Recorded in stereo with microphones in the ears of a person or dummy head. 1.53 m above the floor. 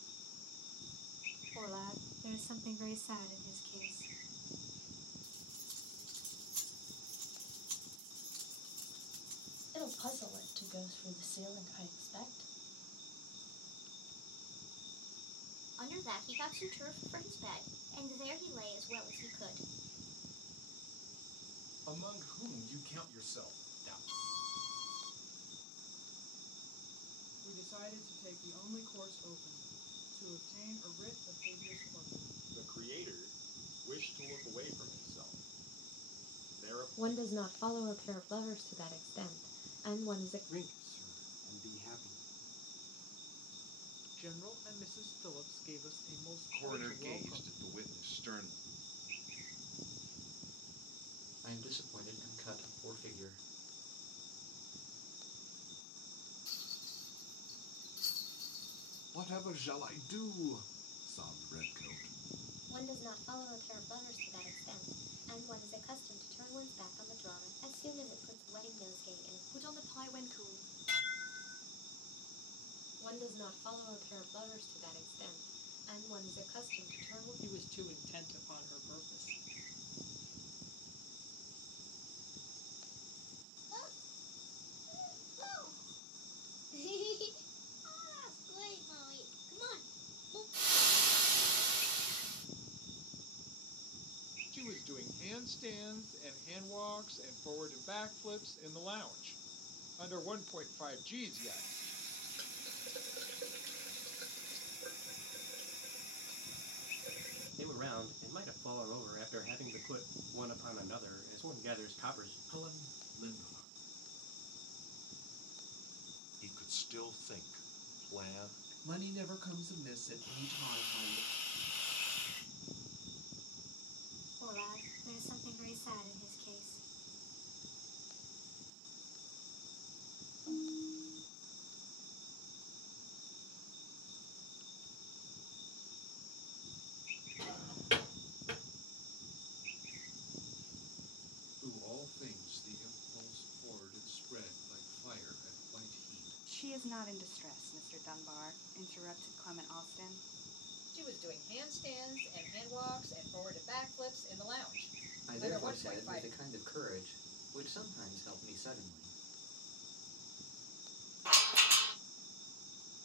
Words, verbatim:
Poor lad. There is something very sad in his case. It'll puzzle it to go through the ceiling, I expect. Under that, he got some turf for his bed, and there he lay as well as he could. Among whom you count yourself, Doubt? We decided to take the only course open, to obtain a writ of habeas corpus. The Creator wished to look away from himself. Thereupon, one does not follow a pair of lovers to that extent, and one is a... Drink, sir, and be happy. General and Missus Phillips gave us a most cordial welcome. Coroner gazed at the witness sternly. I am disappointed and cut a poor figure. Whatever shall I do? Sobbed Redcoat. One does not follow a pair of lovers to that extent, and one is accustomed to turn one's back on the drama as soon as it puts a wedding nosegay in it. Put on the pie when cool. One does not follow a pair of lovers to that extent, and one is accustomed to turn... He was too intent upon her purpose. Ah, it's great, Molly. Come on. She was doing handstands and hand walks and forward and back flips in the lounge. Under one point five G's yet. Came around and might have fallen over after having to put one upon another as one gathers coppers. Helen Lindler. He could still think, plan. Money never comes amiss at any time, Harriet. Poor lad, there is something very sad in his case. Through all things the impulse poured and spread like fire at white heat. She is not in distress, Mister Dunbar, interrupted Clement Austin. She was doing handstands and hand walks and forward and back flips in the lounge. I therefore said with a kind of courage, which sometimes helped me suddenly.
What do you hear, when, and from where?
1.6 s a woman speaking: centre (ahead or behind), 0.6 m; by 4.1 s 85° right, 1.1 m
5.2 s keys jangling: 50° right (ahead or behind), 1.4 m
9.7 s a woman speaking: 25° left (ahead or behind), 2 m
15.8 s a woman speaking: 25° right (ahead or behind), 1.1 m
21.9 s a man speaking: 75° right (ahead or behind), 1.3 m
24.1 s a violin: 35° left (ahead or behind), 0.6 m
27.4 s a woman speaking: 5° right (ahead or behind), 0.8 m
32.5 s a man speaking: 20° right (ahead or behind), 0.9 m
37.0 s a woman speaking: 20° left (ahead or behind), 0.5 m
40.5 s a man speaking: 50° left (ahead or behind), 0.8 m
44.2 s a woman speaking: 5° left (ahead or behind), 0.6 m
46.4 s a man speaking: 50° right (ahead or behind), 0.5 m
51.4 s a man speaking: 25° right (ahead or behind), 1.2 m
56.5 s a rattle: 20° left (ahead or behind), 1.3 m
59.1 s a man speaking: 70° left (ahead or behind), 0.6 m
62.7 s a woman speaking: 30° left (ahead or behind), 1.6 m
69.5 s a woman speaking: 10° left (ahead or behind), 1.0 m
70.9 s dishes clattering: centre (ahead or behind), 1.4 m
73.0 s a woman speaking: 40° left (ahead or behind), 1.5 m
77.4 s a woman speaking: 40° left (ahead or behind), 0.8 m
83.7 s a child speaking: 30° left (ahead or behind), 1.8 m
90.5 s frying: 55° right (ahead or behind), 1.0 m
94.5 s a woman speaking: centre (ahead or behind), 0.6 m
101.3 s a running tap: 40° right (ahead or behind), 0.7 m
107.6 s a man speaking: 75° right (ahead or behind), 0.6 m
112.5 s a man speaking: 70° right (ahead or behind), 1.1 m
116.4 s a man speaking: 55° left (ahead or behind), 1.1 m
118.8 s a woman speaking: 60° right (ahead or behind), 0.9 m
120.2 s a hiss: 15° left (ahead or behind), 1.7 m
124.4 s a woman speaking: 55° right (ahead or behind), 1.4 m
130.5 s a ringtone: 20° left (ahead or behind), 2.0 m
137.4 s a drawer: 25° right (ahead or behind), 1.1 m
141.6 s a man speaking: 45° left (ahead or behind), 1.7 m
146.5 s a woman speaking: centre (ahead or behind), 0.7 m
150.9 s a woman speaking: 15° left (ahead or behind), 1.6 m
155.3 s a man speaking: 40° right (ahead or behind), 1.3 m
161.2 s a rattle: 10° right (ahead or behind), 0.8 m